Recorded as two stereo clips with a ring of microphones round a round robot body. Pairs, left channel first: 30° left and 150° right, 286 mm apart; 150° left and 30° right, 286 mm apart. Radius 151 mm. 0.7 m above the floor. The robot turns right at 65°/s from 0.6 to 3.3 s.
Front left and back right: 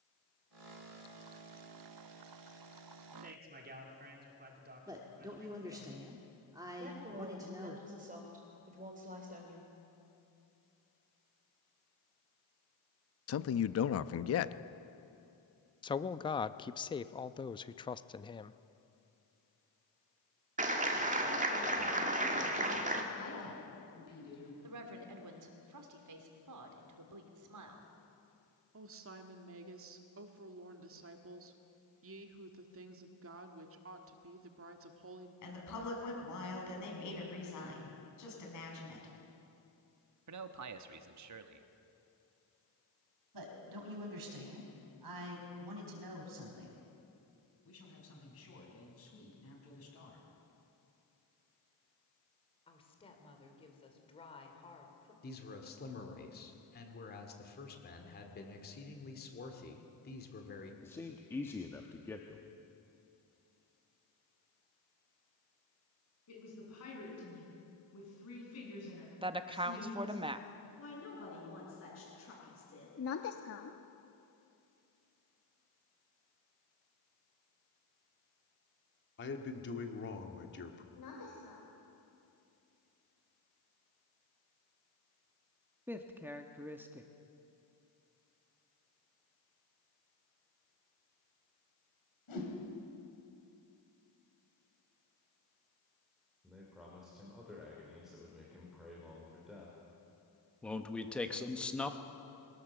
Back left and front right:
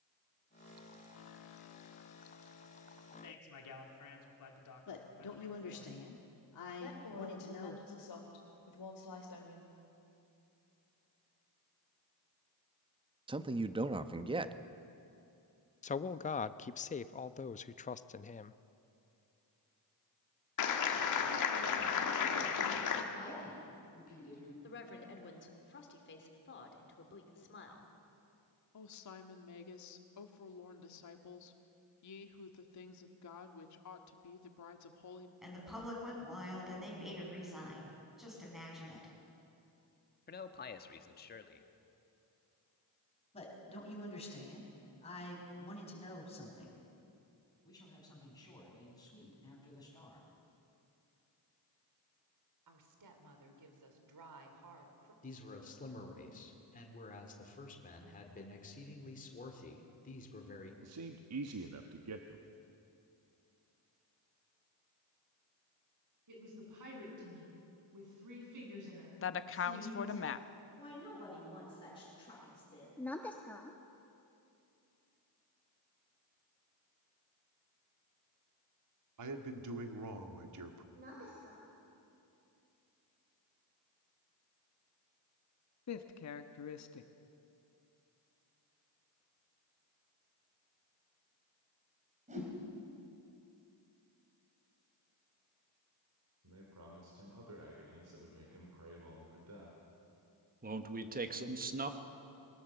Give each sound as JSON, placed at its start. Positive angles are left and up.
{"t": 3.2, "sound": "a man speaking", "azimuth_deg": 150, "distance_m": 2.5}
{"t": 4.9, "sound": "a man speaking", "azimuth_deg": 130, "distance_m": 1.4}
{"t": 6.8, "sound": "a woman speaking", "azimuth_deg": 145, "distance_m": 3.0}
{"t": 13.3, "sound": "a man speaking", "azimuth_deg": 35, "distance_m": 0.7}
{"t": 15.8, "sound": "a man speaking", "azimuth_deg": 95, "distance_m": 0.5}
{"t": 20.6, "sound": "a clap", "azimuth_deg": 145, "distance_m": 1.6}
{"t": 23.1, "sound": "a woman speaking", "azimuth_deg": 85, "distance_m": 8.0}
{"t": 24.6, "sound": "a woman speaking", "azimuth_deg": -160, "distance_m": 2.5}
{"t": 28.7, "sound": "a woman speaking", "azimuth_deg": 170, "distance_m": 1.5}
{"t": 35.4, "sound": "a woman speaking", "azimuth_deg": 60, "distance_m": 5.5}
{"t": 40.3, "sound": "a man speaking", "azimuth_deg": -155, "distance_m": 1.2}
{"t": 43.3, "sound": "a man speaking", "azimuth_deg": -140, "distance_m": 4.5}
{"t": 47.6, "sound": "a man speaking", "azimuth_deg": 75, "distance_m": 5.5}
{"t": 52.7, "sound": "a woman speaking", "azimuth_deg": -40, "distance_m": 3.0}
{"t": 55.2, "sound": "a man speaking", "azimuth_deg": 85, "distance_m": 1.8}
{"t": 60.8, "sound": "a man speaking", "azimuth_deg": -50, "distance_m": 1.0}
{"t": 66.3, "sound": "a woman speaking", "azimuth_deg": -5, "distance_m": 8.0}
{"t": 69.2, "sound": "a woman speaking", "azimuth_deg": 145, "distance_m": 0.9}
{"t": 70.8, "sound": "a woman speaking", "azimuth_deg": 75, "distance_m": 8.5}
{"t": 73.0, "sound": "a woman speaking", "azimuth_deg": 65, "distance_m": 0.9}
{"t": 79.2, "sound": "a man speaking", "azimuth_deg": -20, "distance_m": 1.9}
{"t": 80.9, "sound": "a woman speaking", "azimuth_deg": 30, "distance_m": 3.0}
{"t": 85.9, "sound": "a man speaking", "azimuth_deg": 125, "distance_m": 0.9}
{"t": 92.3, "sound": "a whoosh", "azimuth_deg": 35, "distance_m": 3.5}
{"t": 96.4, "sound": "a man speaking", "azimuth_deg": -60, "distance_m": 3.0}
{"t": 100.6, "sound": "a man speaking", "azimuth_deg": -55, "distance_m": 1.1}